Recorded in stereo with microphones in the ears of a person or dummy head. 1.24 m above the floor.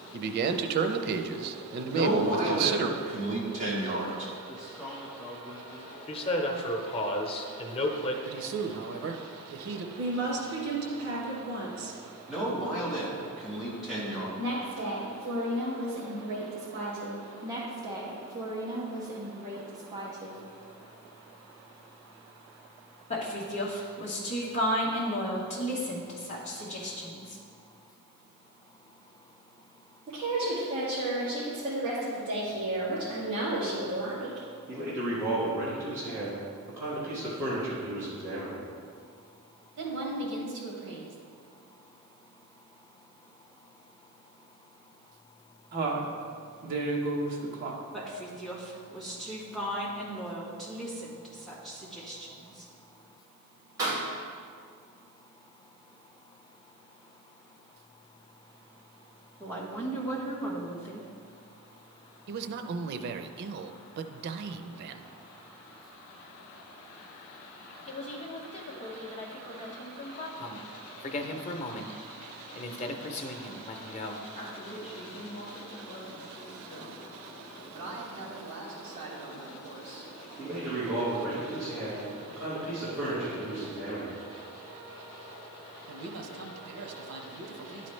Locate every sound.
0.1 s a man speaking: 55° right (ahead or behind), 0.6 m
1.9 s a man speaking: 40° right (ahead or behind), 2 m
4.5 s a man speaking: centre (ahead or behind), 0.7 m
6.1 s a man speaking: 30° left (ahead or behind), 0.8 m
8.2 s a man speaking: 70° right (ahead or behind), 0.7 m
10.0 s a woman speaking: 75° right (ahead or behind), 2.5 m
12.3 s a man speaking: centre (ahead or behind), 2.5 m
14.4 s a woman speaking: 60° right (ahead or behind), 1.6 m
17.4 s a woman speaking: 20° right (ahead or behind), 0.8 m
23.1 s a woman speaking: 40° left (ahead or behind), 1.0 m
30.1 s a woman speaking: 25° right (ahead or behind), 1.8 m
34.7 s a man speaking: 15° right (ahead or behind), 1.2 m
39.8 s a woman speaking: 65° right (ahead or behind), 1.9 m
45.7 s a woman speaking: 45° right (ahead or behind), 1.3 m
47.9 s a woman speaking: 5° left (ahead or behind), 1.8 m
53.8 s a pop: 20° right (ahead or behind), 3 m
59.4 s a woman speaking: 15° left (ahead or behind), 1.4 m
62.3 s a man speaking: 55° right (ahead or behind), 0.5 m
67.9 s a woman speaking: 40° left (ahead or behind), 0.9 m
70.4 s a man speaking: 35° left (ahead or behind), 0.7 m
74.3 s a woman speaking: 35° left (ahead or behind), 2.5 m
77.7 s a man speaking: 40° right (ahead or behind), 2.5 m
80.4 s a man speaking: 5° left (ahead or behind), 2.5 m
85.9 s a man speaking: 80° right, 1.2 m